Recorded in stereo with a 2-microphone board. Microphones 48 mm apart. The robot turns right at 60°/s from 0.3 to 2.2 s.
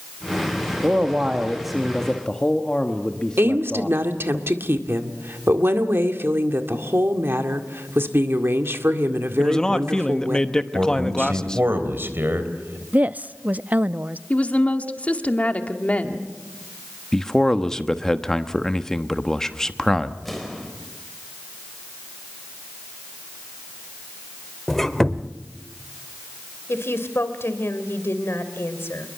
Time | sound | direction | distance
0.8 | a man speaking | 55° right | 1.4 m
3.4 | a woman speaking | 55° right (ahead or behind) | 1.9 m
9.4 | a man speaking | 15° left (ahead or behind) | 1.0 m
10.7 | a man speaking | 50° right (ahead or behind) | 3 m
12.9 | a woman speaking | 35° right (ahead or behind) | 0.6 m
14.3 | a woman speaking | 30° left (ahead or behind) | 1.9 m
17.1 | a man speaking | 10° left (ahead or behind) | 1.1 m
20.2 | an explosion | 5° left (ahead or behind) | 4 m
24.7 | a squeak | 10° left (ahead or behind) | 0.8 m
26.7 | a woman speaking | 60° left (ahead or behind) | 2.5 m